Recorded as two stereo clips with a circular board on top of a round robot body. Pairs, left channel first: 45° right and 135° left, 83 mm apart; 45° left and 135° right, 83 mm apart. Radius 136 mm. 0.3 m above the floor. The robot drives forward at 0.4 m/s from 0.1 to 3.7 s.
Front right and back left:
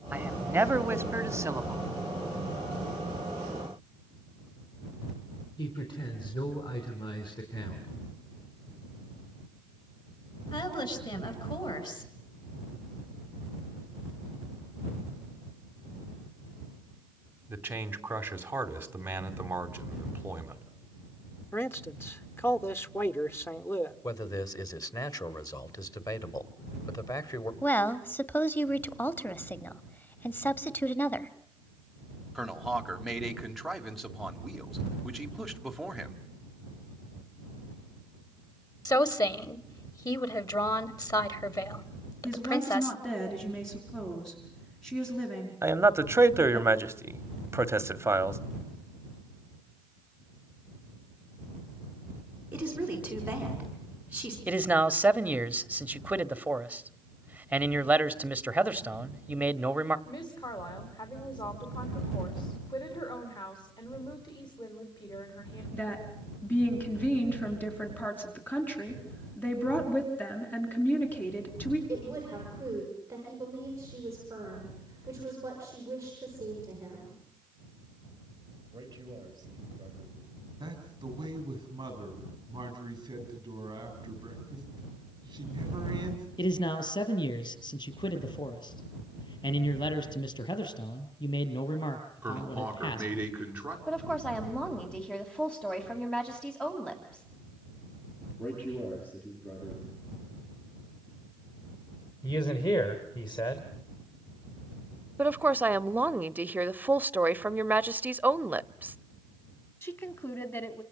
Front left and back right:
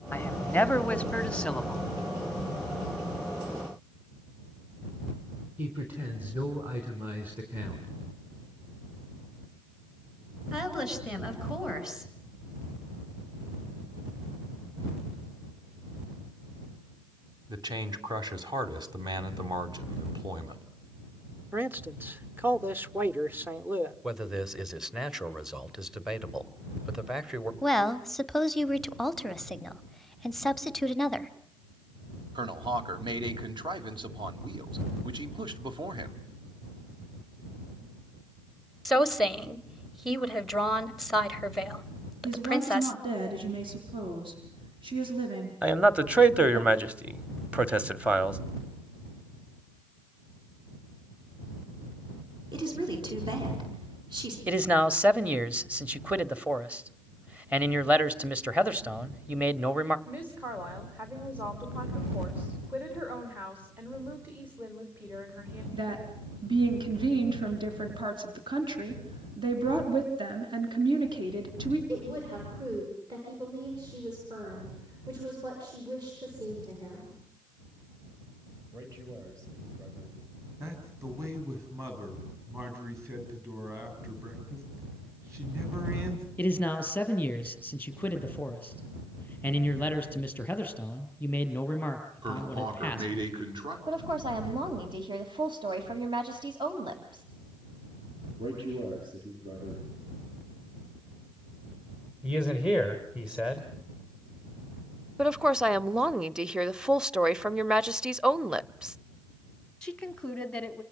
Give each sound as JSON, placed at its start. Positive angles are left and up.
{"t": 0.1, "sound": "a man speaking", "azimuth_deg": 85, "distance_m": 1.7}
{"t": 5.6, "sound": "a man speaking", "azimuth_deg": -65, "distance_m": 4.0}
{"t": 10.5, "sound": "a woman speaking", "azimuth_deg": -50, "distance_m": 6.5}
{"t": 17.5, "sound": "a man speaking", "azimuth_deg": -160, "distance_m": 3.0}
{"t": 21.5, "sound": "a man speaking", "azimuth_deg": -85, "distance_m": 1.2}
{"t": 24.0, "sound": "a man speaking", "azimuth_deg": -50, "distance_m": 2.0}
{"t": 27.6, "sound": "a woman speaking", "azimuth_deg": -40, "distance_m": 1.4}
{"t": 32.4, "sound": "a man speaking", "azimuth_deg": -135, "distance_m": 2.5}
{"t": 38.9, "sound": "a woman speaking", "azimuth_deg": -45, "distance_m": 1.8}
{"t": 42.2, "sound": "a woman speaking", "azimuth_deg": -130, "distance_m": 5.5}
{"t": 45.6, "sound": "a man speaking", "azimuth_deg": 165, "distance_m": 1.6}
{"t": 52.5, "sound": "a woman speaking", "azimuth_deg": -155, "distance_m": 6.0}
{"t": 54.5, "sound": "a man speaking", "azimuth_deg": 180, "distance_m": 1.6}
{"t": 60.1, "sound": "a woman speaking", "azimuth_deg": -65, "distance_m": 3.5}
{"t": 65.7, "sound": "a woman speaking", "azimuth_deg": -110, "distance_m": 5.5}
{"t": 71.9, "sound": "a woman speaking", "azimuth_deg": -170, "distance_m": 9.5}
{"t": 78.7, "sound": "a man speaking", "azimuth_deg": 180, "distance_m": 9.5}
{"t": 80.6, "sound": "a man speaking", "azimuth_deg": 170, "distance_m": 8.0}
{"t": 86.4, "sound": "a man speaking", "azimuth_deg": -25, "distance_m": 4.5}
{"t": 92.2, "sound": "a man speaking", "azimuth_deg": -155, "distance_m": 6.0}
{"t": 93.9, "sound": "a woman speaking", "azimuth_deg": -125, "distance_m": 3.0}
{"t": 98.4, "sound": "a man speaking", "azimuth_deg": -115, "distance_m": 10.0}
{"t": 102.2, "sound": "a man speaking", "azimuth_deg": -55, "distance_m": 2.5}
{"t": 105.2, "sound": "a woman speaking", "azimuth_deg": 160, "distance_m": 1.0}
{"t": 109.8, "sound": "a woman speaking", "azimuth_deg": -25, "distance_m": 1.6}